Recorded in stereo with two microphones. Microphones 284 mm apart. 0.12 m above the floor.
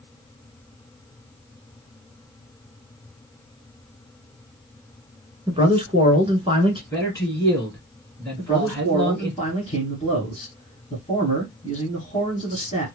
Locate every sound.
5.5 s a man speaking: 20° right (ahead or behind), 1.0 m
6.9 s a man speaking: 10° left (ahead or behind), 1.7 m
8.4 s a man speaking: 25° left (ahead or behind), 1.6 m